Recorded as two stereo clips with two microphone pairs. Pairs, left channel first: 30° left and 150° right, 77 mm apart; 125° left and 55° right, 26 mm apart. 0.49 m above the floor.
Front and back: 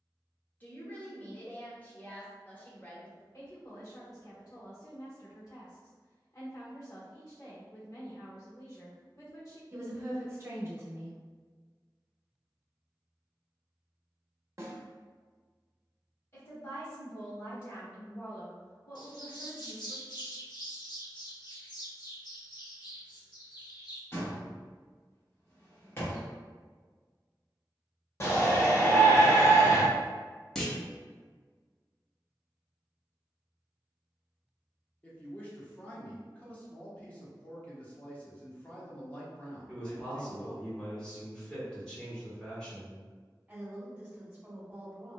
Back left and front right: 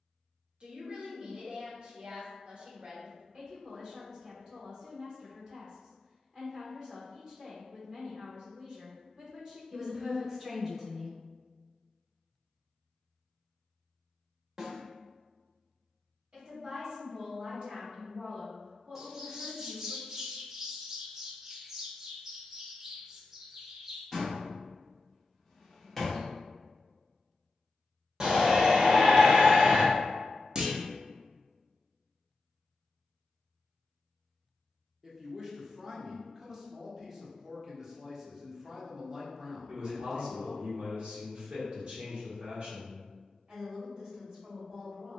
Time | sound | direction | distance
0.6 | a woman speaking | 25° right | 0.9 m
3.3 | a woman speaking | 25° left | 1.2 m
9.7 | a woman speaking | 130° right | 1.0 m
14.6 | a snare drum | 125° right | 0.8 m
16.3 | a woman speaking | 10° right | 1.0 m
18.9 | a bird | 20° left | 0.6 m
24.1 | a door slam | 55° left | 0.9 m
28.2 | a shout | 5° left | 1.0 m
30.6 | a clunk | 45° right | 0.6 m
35.0 | a man speaking | straight ahead | 0.7 m
39.7 | a man speaking | 50° right | 0.9 m
43.5 | a woman speaking | 85° right | 1.3 m